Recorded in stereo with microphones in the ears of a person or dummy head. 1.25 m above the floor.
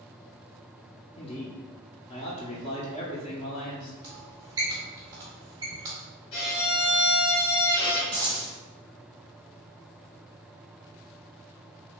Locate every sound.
1.2 s a man speaking: 30° left (ahead or behind), 0.6 m
4.0 s a squeak: 20° right (ahead or behind), 0.7 m
6.3 s a violin: 85° left, 1.3 m
8.1 s a dropped coin: 20° right (ahead or behind), 1.1 m